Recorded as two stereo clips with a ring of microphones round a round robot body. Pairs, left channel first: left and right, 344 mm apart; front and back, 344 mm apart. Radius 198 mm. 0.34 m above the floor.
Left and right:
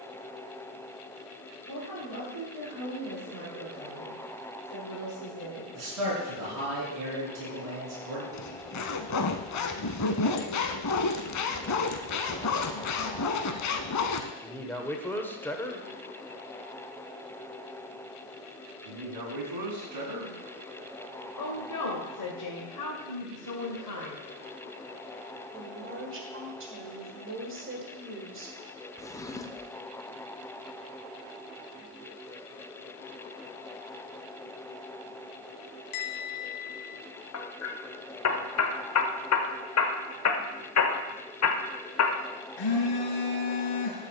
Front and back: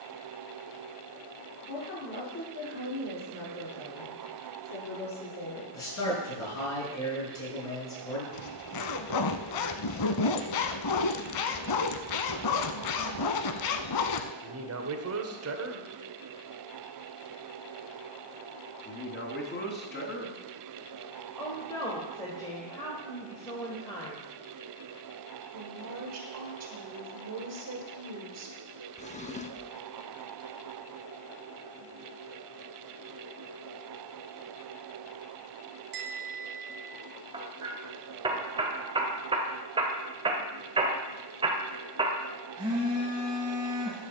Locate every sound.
1.7 s a woman speaking: 50° right, 6.5 m
5.7 s a man speaking: 40° right, 6 m
8.3 s a zipper: 40° left, 0.5 m
14.4 s a man speaking: 170° left, 1.6 m
18.9 s a man speaking: 60° right, 3.5 m
21.4 s a woman speaking: 75° left, 1.9 m
25.5 s a woman speaking: 145° right, 2.0 m
29.0 s a drawer: 25° left, 0.7 m
35.9 s a bell: 120° left, 1.6 m
37.3 s hammering: 110° left, 1.3 m
42.6 s a phone buzzing: 100° left, 3 m